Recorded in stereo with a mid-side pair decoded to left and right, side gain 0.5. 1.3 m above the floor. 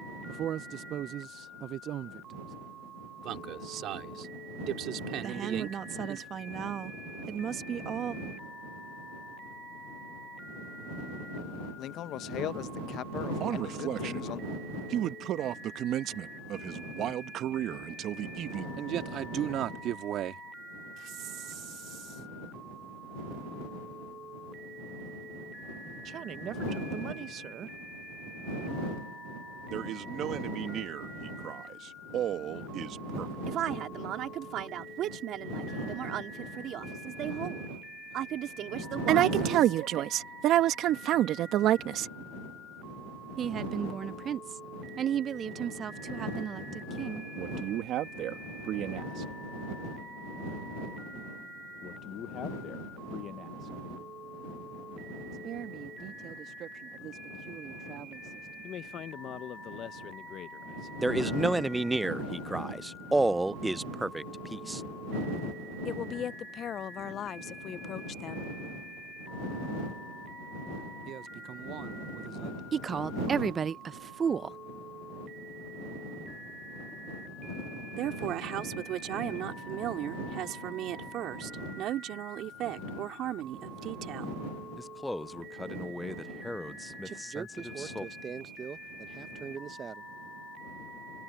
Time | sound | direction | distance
0.3 | a man speaking | 60° right | ?
3.2 | a man speaking | 65° right | ?
5.2 | a woman speaking | 50° right | ?
11.8 | a man speaking | 70° left | ?
13.4 | a man speaking | 65° right | ?
18.8 | a man speaking | 65° right | ?
21.0 | a hiss | 70° right | ?
26.1 | a woman speaking | 55° right | ?
29.7 | a man speaking | 60° right | ?
33.5 | a woman speaking | 65° right | ?
39.1 | a woman speaking | 70° right | ?
43.4 | a woman speaking | 50° right | ?
47.4 | a man speaking | 70° right | ?
51.8 | a man speaking | 60° left | ?
55.3 | a woman speaking | 65° right | ?
58.6 | a man speaking | 60° left | ?
61.0 | a man speaking | 10° right | ?
65.8 | a woman speaking | 55° left | ?
71.0 | a man speaking | 65° right | ?
72.7 | a woman speaking | 40° right | ?
78.0 | a woman speaking | 65° right | ?
84.8 | a man speaking | 10° left | ?
87.0 | a man speaking | 40° right | ?